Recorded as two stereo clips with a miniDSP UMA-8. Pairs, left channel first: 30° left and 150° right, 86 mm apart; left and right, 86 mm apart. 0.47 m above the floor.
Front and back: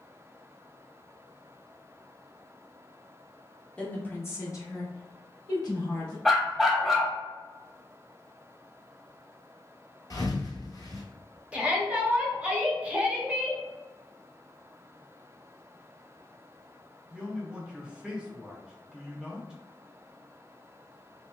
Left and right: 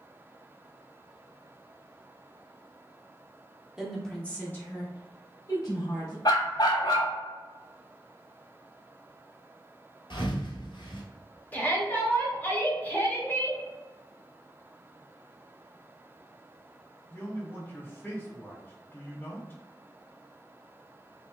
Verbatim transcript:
Then the prince said to her, "You can hardly..." Ten dollars? Are you kidding me? You only want your face washed, do you not?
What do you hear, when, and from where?
3.8 s a woman speaking: 15° right, 0.9 m; by 6.2 s 55° left, 2 m
6.2 s a dog barking: 120° left, 1.0 m
10.1 s a thud: 75° left, 1.3 m
11.5 s a shout: 145° left, 1.4 m
17.1 s a man speaking: 135° left, 1.5 m